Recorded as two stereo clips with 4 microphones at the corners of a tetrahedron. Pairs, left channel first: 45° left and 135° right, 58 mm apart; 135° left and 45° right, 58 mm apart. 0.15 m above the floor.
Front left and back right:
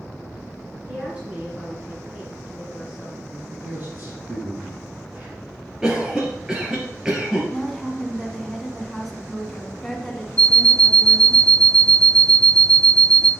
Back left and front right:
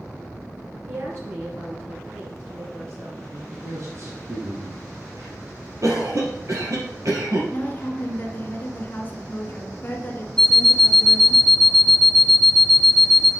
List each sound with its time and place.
0.9 s a woman speaking: 65° right, 2.5 m
3.3 s a man speaking: 80° right, 4 m
5.8 s a cough: 55° right, 3 m
7.5 s a woman speaking: 135° left, 1.9 m
10.4 s an alarm clock: 75° left, 0.7 m